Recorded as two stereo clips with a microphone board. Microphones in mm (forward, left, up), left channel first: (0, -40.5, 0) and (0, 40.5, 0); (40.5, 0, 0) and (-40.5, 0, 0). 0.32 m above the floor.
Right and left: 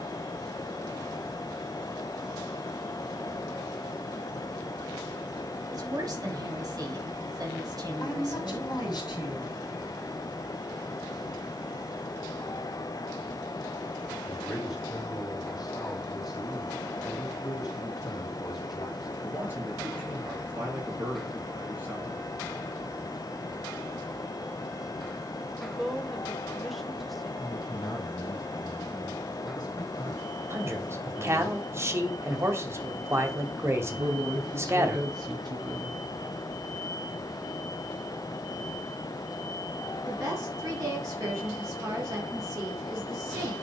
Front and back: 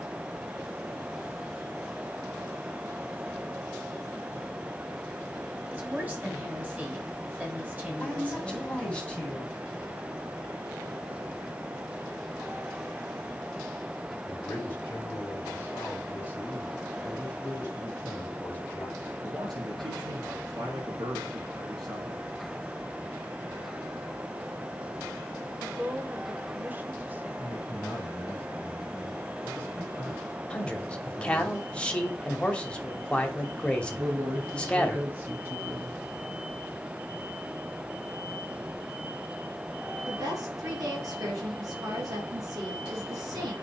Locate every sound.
5.7 s a woman speaking: 115° left, 2.5 m
8.0 s a woman speaking: 75° right, 3 m
14.2 s a man speaking: 60° right, 2.5 m
19.2 s a man speaking: 155° left, 5 m
25.6 s a woman speaking: 175° left, 0.9 m
27.4 s a man speaking: 70° right, 2 m
30.5 s a man speaking: 65° left, 1.3 m
34.0 s a woman speaking: 115° left, 3.5 m
40.1 s a woman speaking: 140° left, 4 m